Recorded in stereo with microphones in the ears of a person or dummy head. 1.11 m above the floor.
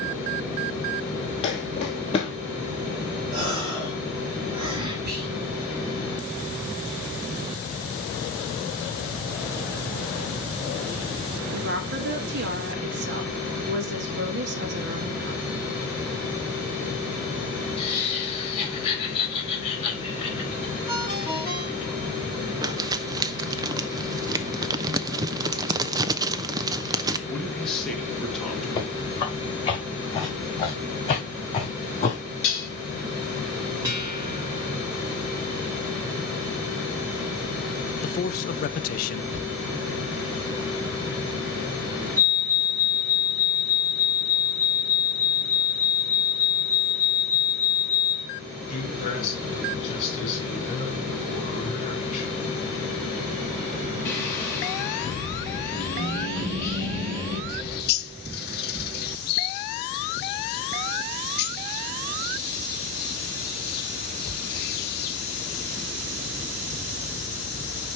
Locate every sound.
1.4 s footsteps: 15° left (ahead or behind), 1.1 m
3.3 s a gasp: 25° right (ahead or behind), 3.5 m
5.0 s whispering: 50° right (ahead or behind), 1.2 m
11.5 s a woman speaking: 55° right (ahead or behind), 2.0 m
17.8 s laughter: 30° left (ahead or behind), 3.5 m
20.9 s a ringtone: 25° right (ahead or behind), 3 m
22.6 s crumpling: 20° right (ahead or behind), 0.5 m
27.3 s a man speaking: 5° left (ahead or behind), 2.0 m
28.8 s footsteps: 20° left (ahead or behind), 4.5 m; by 32.2 s 40° left (ahead or behind), 3 m
32.4 s dishes clattering: 35° left (ahead or behind), 5 m
33.8 s a guitar: 20° right (ahead or behind), 2.5 m
38.0 s a man speaking: 45° left (ahead or behind), 0.7 m
39.3 s a thud: 35° left (ahead or behind), 5 m
42.2 s a fire alarm: 15° right (ahead or behind), 3.5 m
48.7 s a man speaking: 30° left (ahead or behind), 4.5 m
54.0 s singing: 15° left (ahead or behind), 3 m
57.5 s a bird: 45° left (ahead or behind), 0.9 m
64.3 s a thud: 10° right (ahead or behind), 3 m